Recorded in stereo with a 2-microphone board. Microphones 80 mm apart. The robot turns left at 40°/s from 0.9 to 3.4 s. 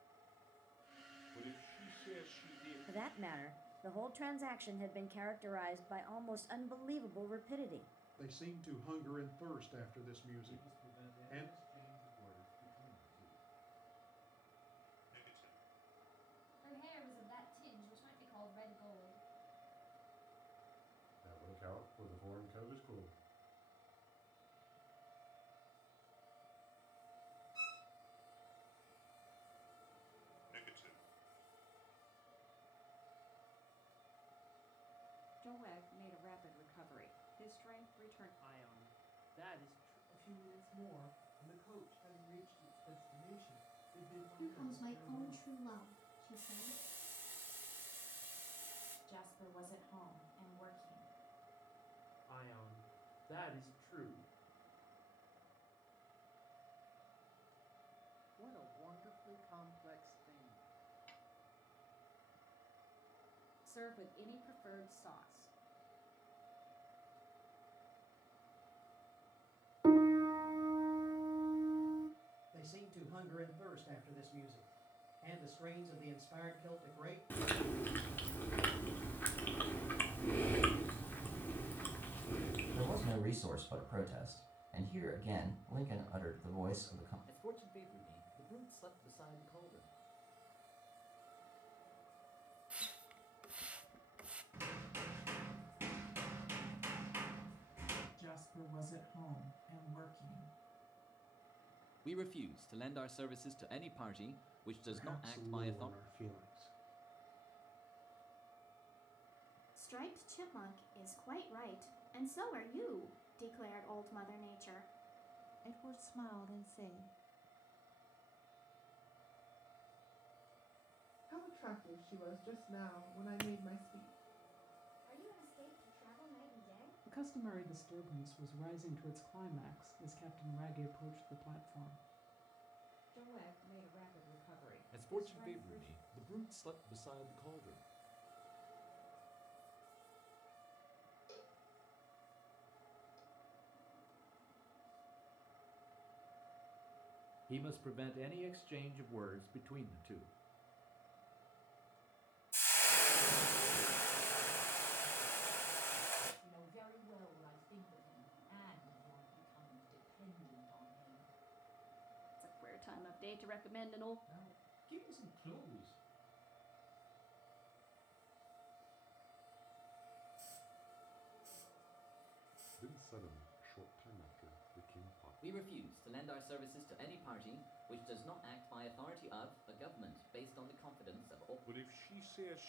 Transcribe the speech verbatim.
But if she says she did... For that matter, the whole transaction had been characterized by almost unbelievable rapidity. They seemed to hunger and thirst after this music. And... Her hair was of that tinge which might be called red gold. That would account for the foreign coat is cool. Negative. Doeg made a rapid recovery. His strength returned. Ion. That is true. A few minutes more, and the coach, having reached its destination, it did Here comes my own true love, she said. Jasper was at home and working. Ion. That is true. What a wonderfully complex thing. Serve with any preferred sauce. They seemed to hunger and thirst after this music, and the strains of the inspired Celtic rape. There was no resource but a protest, and here again Lincoln uttered the voice of the company. As fortune favored me, the brute slept beside the cauldron. Jasper was at home and working. We refuse to lend our services to any party which does Perhaps not act by authority. Our feelings. Striped Chipmunk is quite right, and so are you, declared Old Mother Nature. Edward smiled and said, How attractive she was just now when I made my speech. Are you in a state to travel night and day? The customary disturbance was rising to its climax as Captain Wragge approached the platform. Doeg made a rapid recovery. As fortune favored me, the brute slept beside the cauldron. He must prevent any exchange of words between the two. You know very well what I think of him, and you're becoming dependent on him. It's a queer time of day to recommend an old... Now, give me some clues. Then suddenly, a short time after, became popular. We refuse to lend our services to any party which does not act by authority of a government based on the confidence of all. But if she says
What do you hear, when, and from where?
1.3 s a man speaking: 45° left, 1.6 m; by 2.8 s 10° right, 1.6 m
2.9 s a woman speaking: 20° right (ahead or behind), 0.7 m; by 7.9 s 30° right (ahead or behind), 0.7 m
8.2 s a man speaking: 10° right (ahead or behind), 1.5 m
10.4 s a man speaking: 50° left (ahead or behind), 4 m
15.1 s a man speaking: 45° left (ahead or behind), 3 m
16.6 s a woman speaking: 70° left (ahead or behind), 4.5 m
21.2 s a man speaking: 70° right (ahead or behind), 2.5 m
27.6 s a violin: 50° left (ahead or behind), 3 m
30.5 s a man speaking: 30° left (ahead or behind), 1.8 m
35.4 s a woman speaking: 30° left (ahead or behind), 1.0 m
38.4 s a man speaking: 5° right (ahead or behind), 1.3 m
40.1 s a woman speaking: 30° left (ahead or behind), 2.5 m
44.4 s a woman speaking: 75° left (ahead or behind), 3.5 m
46.3 s a running tap: 30° right (ahead or behind), 1.9 m
49.1 s a woman speaking: 65° left (ahead or behind), 4 m
52.3 s a man speaking: 55° left (ahead or behind), 2 m
58.4 s a woman speaking: 30° right (ahead or behind), 1.2 m
61.1 s a snare drum: 20° left (ahead or behind), 1.3 m
63.7 s a woman speaking: 40° left (ahead or behind), 1.3 m
69.8 s a piano: 55° right (ahead or behind), 0.8 m
72.5 s a man speaking: 45° right (ahead or behind), 2.5 m
77.3 s chewing: 25° left (ahead or behind), 1.4 m
82.8 s a man speaking: 35° right (ahead or behind), 3.5 m
87.3 s a man speaking: 20° left (ahead or behind), 1.8 m
92.7 s a splash: 15° right (ahead or behind), 0.6 m
94.5 s hammering: 30° right (ahead or behind), 2.5 m
98.2 s a woman speaking: 50° left (ahead or behind), 4.5 m
102.0 s a man speaking: 5° left (ahead or behind), 0.6 m
104.9 s a man speaking: 15° right (ahead or behind), 0.8 m
109.8 s a woman speaking: 35° left (ahead or behind), 1.6 m
115.6 s a woman speaking: 35° left (ahead or behind), 0.9 m
121.3 s a woman speaking: 65° left (ahead or behind), 1.8 m
123.4 s a clap: 15° right (ahead or behind), 0.6 m
125.1 s a woman speaking: 30° left (ahead or behind), 2.0 m
127.1 s a woman speaking: 5° left (ahead or behind), 1.0 m
133.1 s a woman speaking: 55° left (ahead or behind), 2 m
134.9 s a man speaking: centre (ahead or behind), 1.1 m
141.3 s a cowbell: 45° left (ahead or behind), 3 m
147.5 s a man speaking: 25° right (ahead or behind), 1.1 m
152.5 s frying: 30° left (ahead or behind), 1.0 m
156.4 s a woman speaking: 55° left (ahead or behind), 4 m
162.4 s a woman speaking: 20° left (ahead or behind), 0.8 m
164.3 s a man speaking: 80° left, 3.5 m
170.4 s a hiss: 40° right (ahead or behind), 2.5 m
172.8 s a man speaking: 25° left (ahead or behind), 0.9 m
175.4 s a man speaking: 20° left (ahead or behind), 1.8 m
181.7 s a man speaking: 40° right (ahead or behind), 0.9 m